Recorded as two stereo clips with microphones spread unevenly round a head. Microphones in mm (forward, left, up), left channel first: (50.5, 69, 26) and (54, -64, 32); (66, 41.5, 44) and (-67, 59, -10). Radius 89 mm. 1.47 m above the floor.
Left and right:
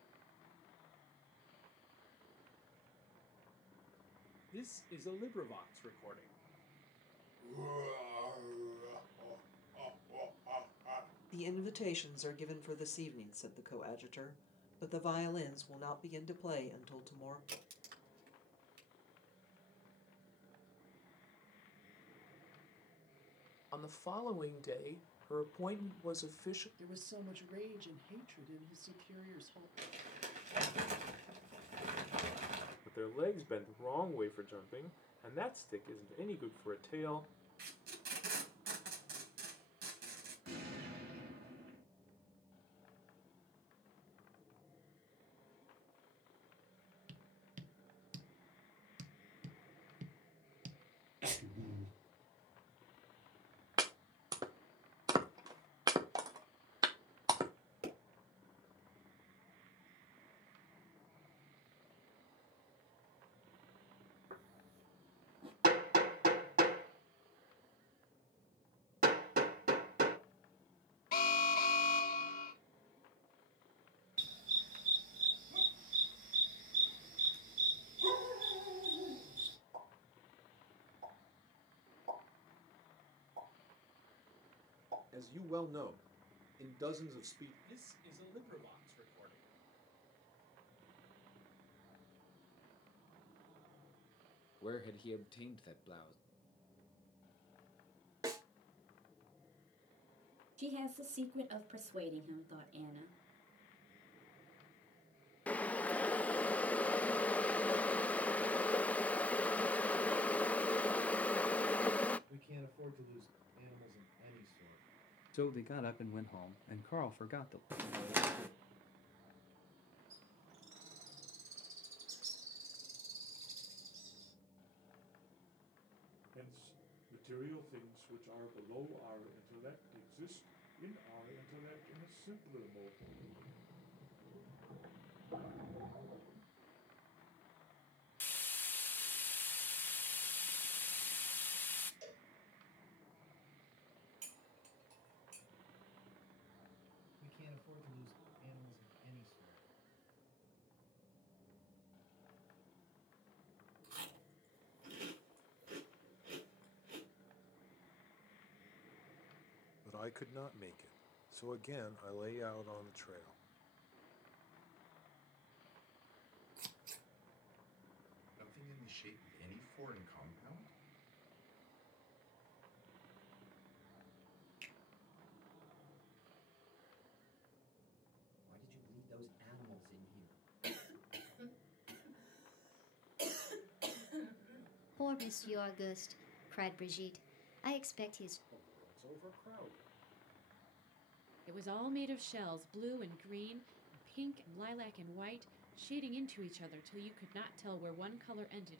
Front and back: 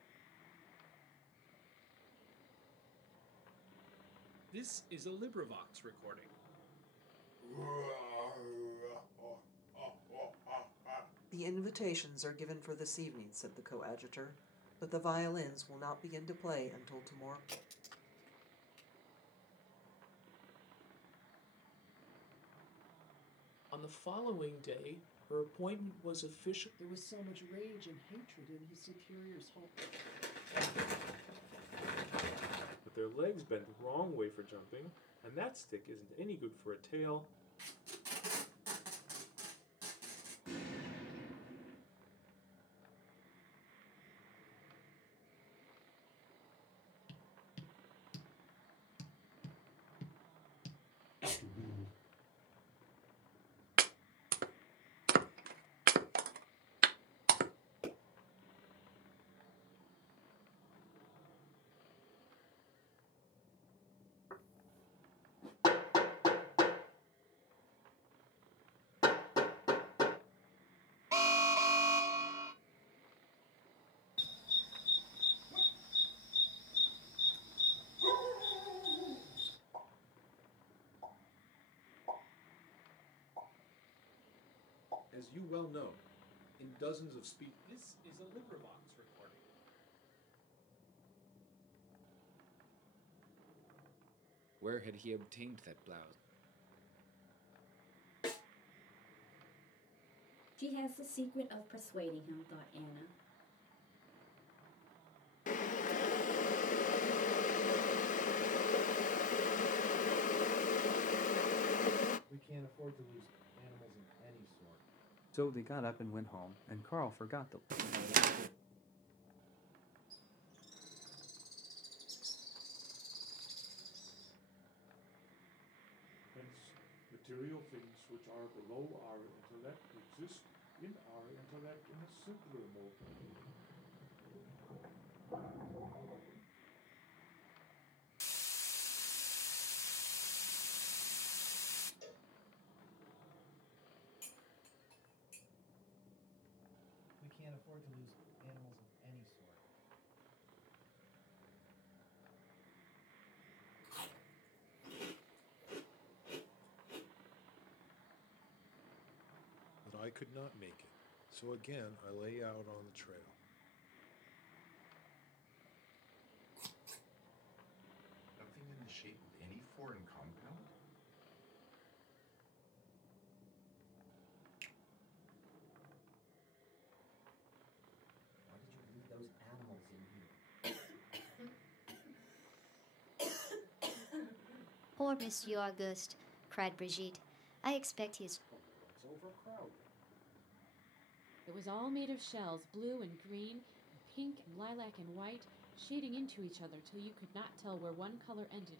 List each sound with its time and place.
4.5 s a man speaking: 170° left, 0.9 m
7.4 s laughter: 60° right, 2.5 m
11.3 s a woman speaking: 55° left, 1.6 m
17.5 s a crack: 90° right, 5 m
23.7 s a woman speaking: 25° left, 1.3 m
26.8 s a woman speaking: 65° right, 1.9 m
29.8 s crumpling: 60° right, 3 m
32.9 s a man speaking: 20° left, 1.1 m
37.6 s tape being pulled: 115° right, 2.5 m
40.5 s an explosion: 95° right, 5.5 m
47.1 s tapping: 65° right, 1.1 m
51.2 s breathing: 60° right, 3.5 m
53.8 s chopping: 160° right, 0.5 m
57.8 s a pop: 95° right, 3.5 m
64.3 s footsteps: 65° right, 2.5 m
65.6 s hammering: 75° right, 5.5 m
71.1 s an alarm: 110° left, 1.7 m
74.2 s a dog barking: 75° right, 3 m
79.7 s a pop: 70° right, 5 m
85.1 s a man speaking: 25° right, 1.2 m
87.7 s a man speaking: 110° right, 2.5 m
94.6 s a man speaking: 155° left, 0.7 m
98.2 s a snare drum: 35° right, 1.7 m
100.6 s a woman speaking: 55° right, 3 m
105.5 s boiling: 10° left, 0.5 m
112.3 s a man speaking: 85° right, 4 m
115.3 s a man speaking: 65° left, 0.6 m
117.7 s a crack: 170° right, 0.6 m
120.1 s a bird: 80° right, 2 m
126.3 s a man speaking: 105° right, 2 m
133.0 s a splash: 100° right, 1.6 m
138.2 s frying: 20° left, 0.7 m
142.0 s a cowbell: 70° right, 2.5 m
144.2 s cutlery clinking: 65° right, 3.5 m
147.2 s a man speaking: 85° right, 6 m
153.8 s chewing: 75° right, 4 m
159.8 s a man speaking: 20° left, 0.6 m
166.6 s scissors: 100° right, 1.0 m
168.4 s a man speaking: 95° right, 4 m
174.6 s a finger snap: 135° right, 1.0 m
178.5 s a man speaking: 90° right, 5 m
180.6 s a cough: 95° right, 4.5 m
185.0 s a woman speaking: 90° left, 0.6 m
188.5 s a man speaking: 115° right, 2.5 m
191.5 s a woman speaking: 110° right, 0.6 m